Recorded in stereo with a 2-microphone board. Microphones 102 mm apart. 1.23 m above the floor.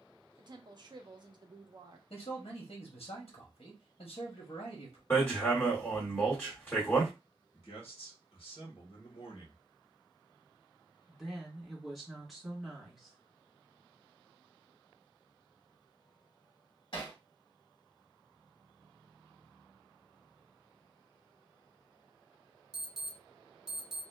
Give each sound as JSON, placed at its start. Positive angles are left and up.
{"t": 0.4, "sound": "a woman speaking", "side_deg": -45, "distance_m": 0.6}
{"t": 2.1, "sound": "a man speaking", "side_deg": 75, "distance_m": 0.9}
{"t": 5.1, "sound": "hammering", "side_deg": 25, "distance_m": 1.9}
{"t": 7.5, "sound": "a man speaking", "side_deg": 65, "distance_m": 1.3}
{"t": 11.1, "sound": "a woman speaking", "side_deg": 0, "distance_m": 1.5}
{"t": 16.9, "sound": "hammering", "side_deg": 55, "distance_m": 1.4}
{"t": 22.7, "sound": "an alarm", "side_deg": -5, "distance_m": 1.0}